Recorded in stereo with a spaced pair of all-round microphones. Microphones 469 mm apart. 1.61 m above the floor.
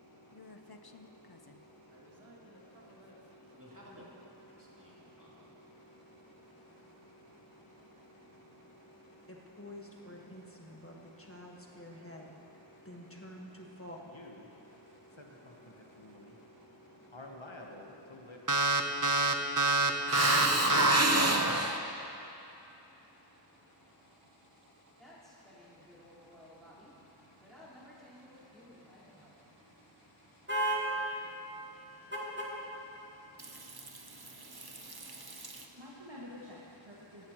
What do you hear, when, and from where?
0.3 s a woman speaking: 50° left (ahead or behind), 0.7 m
1.9 s a man speaking: 80° right, 2.5 m
3.6 s a man speaking: 40° right (ahead or behind), 3 m
9.3 s a woman speaking: 30° left (ahead or behind), 1.6 m
14.1 s a man speaking: 70° left (ahead or behind), 1.2 m
18.5 s an alarm: 40° right (ahead or behind), 0.8 m
20.1 s a hiss: 35° right (ahead or behind), 0.8 m
25.0 s a woman speaking: centre (ahead or behind), 4.5 m
30.5 s a car horn: 25° right (ahead or behind), 2 m
33.4 s frying: 50° right (ahead or behind), 0.8 m
35.8 s a woman speaking: 65° right (ahead or behind), 1.8 m